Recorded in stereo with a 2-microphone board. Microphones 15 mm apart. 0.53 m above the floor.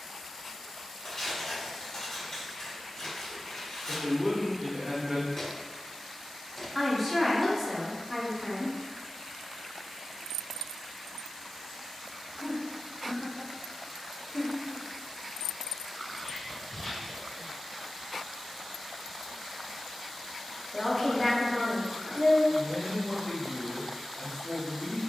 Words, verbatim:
But we wouldn't if it hadn't been. I am sure I hope so, I returned. They all came back to home. No. Then what we do, I said we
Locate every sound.
1.1 s tearing paper: 40° left (ahead or behind), 1.6 m
3.9 s a man speaking: 40° right (ahead or behind), 0.9 m
5.4 s a microwave: 25° left (ahead or behind), 0.5 m
6.8 s a woman speaking: 10° left (ahead or behind), 0.7 m
12.4 s laughter: 15° left (ahead or behind), 0.9 m
16.2 s whispering: 35° left (ahead or behind), 1.6 m
20.7 s a woman speaking: 5° left (ahead or behind), 1.1 m
22.6 s a man speaking: centre (ahead or behind), 1.4 m